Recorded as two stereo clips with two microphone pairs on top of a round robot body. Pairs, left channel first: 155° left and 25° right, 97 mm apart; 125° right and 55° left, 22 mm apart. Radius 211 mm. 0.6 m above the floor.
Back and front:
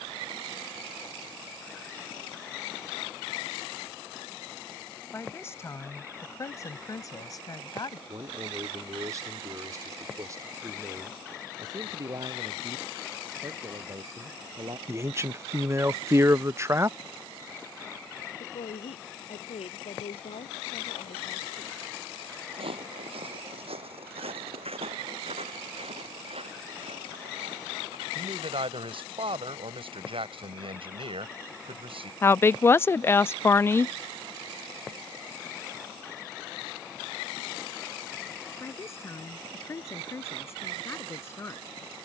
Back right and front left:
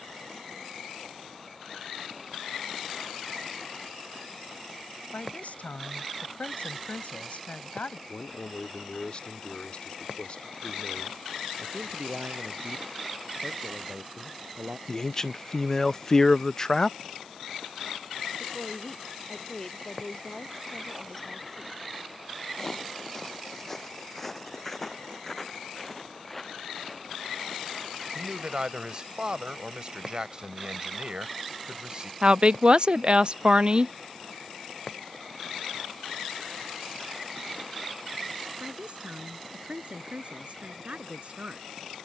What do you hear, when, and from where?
5.1 s a woman speaking: 140° right; by 8.0 s 155° right
8.1 s a man speaking: 80° right
11.6 s a man speaking: 25° left
14.9 s a man speaking: 65° right
18.4 s a woman speaking: 165° left
22.5 s footsteps: 55° right; by 28.1 s 40° right
28.1 s a man speaking: straight ahead
32.2 s a woman speaking: 90° left
38.6 s a woman speaking: 90° left